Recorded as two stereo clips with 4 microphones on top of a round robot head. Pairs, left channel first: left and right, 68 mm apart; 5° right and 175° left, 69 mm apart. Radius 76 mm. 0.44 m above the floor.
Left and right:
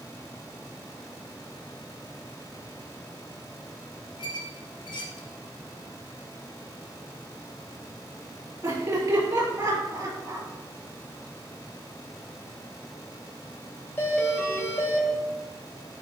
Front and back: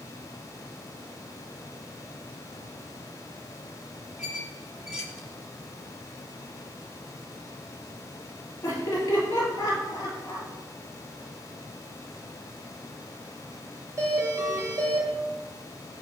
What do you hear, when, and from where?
4.2 s a squeak: 100° left, 2 m
8.6 s laughter: 40° right, 4.5 m
14.0 s a doorbell: 145° left, 3.5 m